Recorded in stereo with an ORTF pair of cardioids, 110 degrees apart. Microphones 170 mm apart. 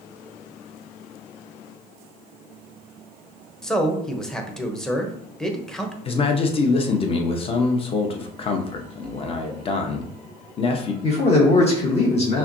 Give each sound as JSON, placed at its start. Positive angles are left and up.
{"t": 3.6, "sound": "a man speaking", "azimuth_deg": 5, "distance_m": 0.7}
{"t": 6.0, "sound": "a man speaking", "azimuth_deg": 35, "distance_m": 0.8}
{"t": 11.0, "sound": "a man speaking", "azimuth_deg": 40, "distance_m": 1.3}